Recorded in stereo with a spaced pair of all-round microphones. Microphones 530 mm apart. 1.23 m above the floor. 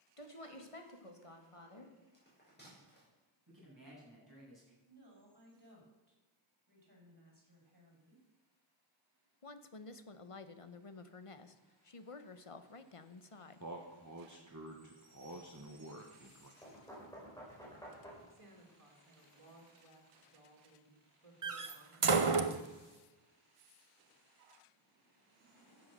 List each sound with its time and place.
0.2 s a woman speaking: 75° left (ahead or behind), 2 m; by 1.9 s 65° left (ahead or behind), 2.5 m
2.1 s a bell: 20° left (ahead or behind), 6 m
3.5 s a man speaking: 35° right (ahead or behind), 8 m
4.9 s a woman speaking: 40° right (ahead or behind), 6.5 m
9.4 s a woman speaking: 75° left (ahead or behind), 0.9 m
13.6 s a man speaking: 35° right (ahead or behind), 1.3 m
16.6 s knocking: 5° left (ahead or behind), 4.5 m
18.3 s a woman speaking: 80° right, 2.5 m
21.4 s a door slam: 75° right (ahead or behind), 0.9 m